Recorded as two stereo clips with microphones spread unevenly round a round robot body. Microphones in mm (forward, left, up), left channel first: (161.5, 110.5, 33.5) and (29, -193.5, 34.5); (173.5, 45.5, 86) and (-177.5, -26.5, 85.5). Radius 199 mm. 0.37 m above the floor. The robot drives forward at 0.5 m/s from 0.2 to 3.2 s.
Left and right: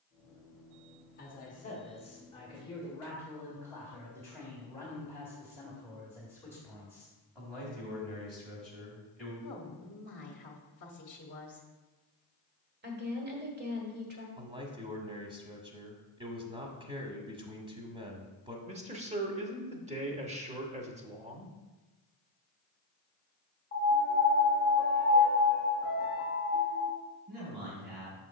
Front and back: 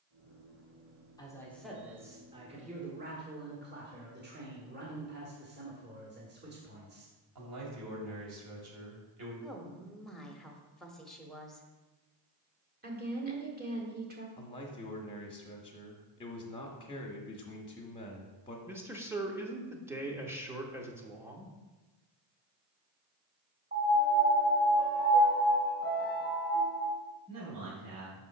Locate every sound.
1.2 s a man speaking: 80° left, 1.4 m; by 7.1 s 145° left, 1.7 m
7.3 s a man speaking: 155° left, 2 m
9.4 s a woman speaking: 100° left, 1.0 m
12.8 s a woman speaking: 135° right, 1.6 m
14.4 s a man speaking: 50° right, 0.9 m
18.7 s a man speaking: 100° right, 0.9 m
23.7 s a piano: 140° left, 2.5 m
27.3 s a man speaking: 125° right, 3 m